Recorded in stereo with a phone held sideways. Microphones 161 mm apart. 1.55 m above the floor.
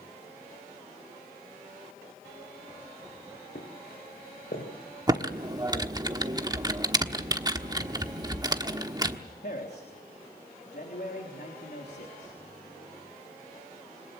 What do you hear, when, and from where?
3.5 s footsteps: 75° left (ahead or behind), 6 m; by 5.9 s 70° left (ahead or behind), 7 m
5.1 s typing on a keyboard: 25° right (ahead or behind), 1.3 m
9.4 s a man speaking: 80° left, 3.5 m